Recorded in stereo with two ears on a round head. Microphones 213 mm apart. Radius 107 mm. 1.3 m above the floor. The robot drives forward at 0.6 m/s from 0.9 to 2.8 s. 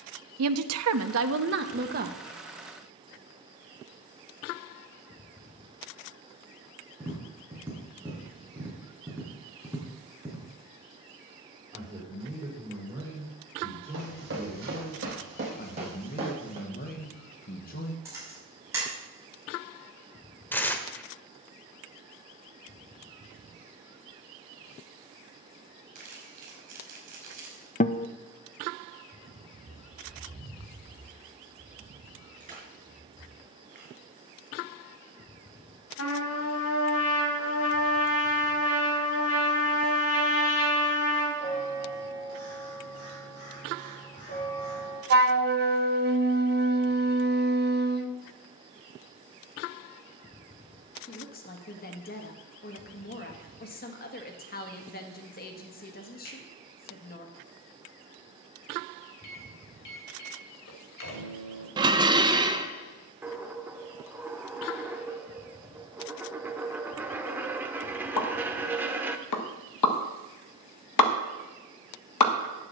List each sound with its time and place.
0.4 s a woman speaking: 70° right (ahead or behind), 0.8 m; by 2.1 s 35° right (ahead or behind), 1.2 m
7.0 s tapping: 5° right (ahead or behind), 4.5 m
11.7 s a man speaking: 25° right (ahead or behind), 5.5 m
13.9 s running footsteps: 50° right (ahead or behind), 3 m; by 16.6 s 20° right (ahead or behind), 4 m
15.6 s a man speaking: 40° left (ahead or behind), 1.7 m
18.1 s a camera shutter: 10° right (ahead or behind), 6 m
20.5 s tearing paper: 10° left (ahead or behind), 1.0 m
25.9 s crumpling: 35° right (ahead or behind), 4.5 m
27.8 s a guitar: 30° left (ahead or behind), 0.6 m
29.6 s a bird: 35° right (ahead or behind), 3 m
32.4 s crushing: 30° right (ahead or behind), 5.5 m
36.0 s a trumpet: 65° left (ahead or behind), 4 m
41.4 s a bell: 30° left (ahead or behind), 7.5 m
45.1 s a flute: 45° right (ahead or behind), 0.9 m
51.0 s a woman speaking: 40° left (ahead or behind), 1.7 m
56.2 s a finger snap: 45° left (ahead or behind), 5 m
59.2 s a microwave: 55° left (ahead or behind), 3 m
61.8 s dishes clattering: 20° right (ahead or behind), 0.6 m
63.2 s a dropped coin: 10° right (ahead or behind), 1.0 m
68.2 s a pop: 90° left, 1.6 m